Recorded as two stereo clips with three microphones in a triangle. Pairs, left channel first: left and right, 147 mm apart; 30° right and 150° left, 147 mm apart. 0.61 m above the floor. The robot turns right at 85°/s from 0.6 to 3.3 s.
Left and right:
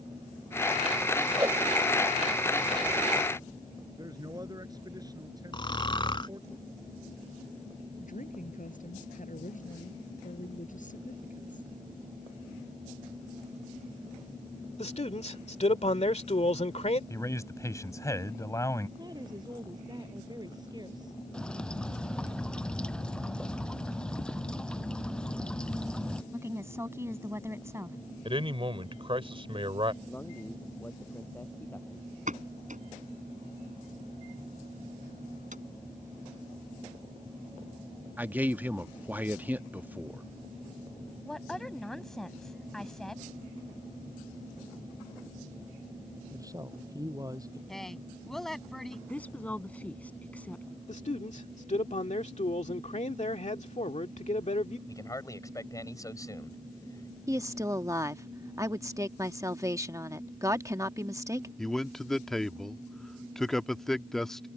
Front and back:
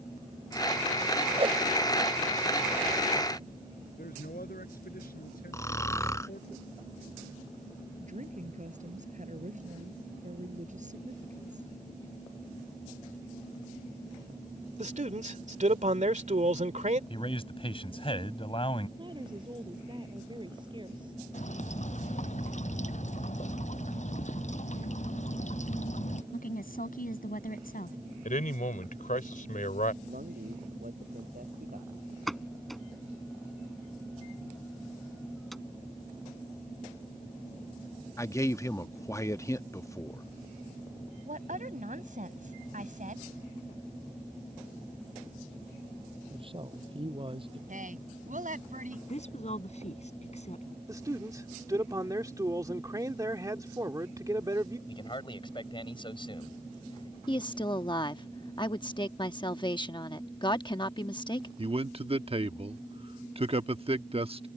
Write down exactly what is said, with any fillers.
There's no other expedition will attempt to report them. Drinking customs had originally a religious significance. The students stood upon their stools and craned. He raised the patient's head, allowing. Items as old as that were very scarce. Looking as sulky as the weather itself. At any moment, a crisis may arrive. Lungi was the princess we got. I gave him a quiet hint before. What utter nonsense, I said. So, he was... Hey, we'll let Bertie... This was all the feast, except... The students stood upon their stools and craned their heads forward to get a better view. We can hardly expect Annie so soon. He is still alive. I would stake my salvation on it. God cannot be mistaken. He went to the table, took up a thick dust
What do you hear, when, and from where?
1.4 s a whoosh: 165° right; by 1.6 s 145° right
3.9 s a man speaking: 25° right
5.5 s snoring: 35° left
8.0 s a woman speaking: 115° left
14.8 s a man speaking: 125° left
17.1 s a man speaking: 20° left
19.0 s a woman speaking: 150° right
21.3 s dripping: 5° left
26.3 s a woman speaking: 20° right
28.2 s a man speaking: 40° right
30.0 s a man speaking: 165° left
32.3 s a pop: 120° right
38.2 s a man speaking: 35° right
41.2 s a woman speaking: 175° left
46.3 s a man speaking: 155° right
47.7 s a woman speaking: 175° left
49.1 s a woman speaking: 10° left
50.9 s a man speaking: 90° left
54.9 s a man speaking: 25° left
57.3 s a woman speaking: 40° right
61.6 s a man speaking: 175° left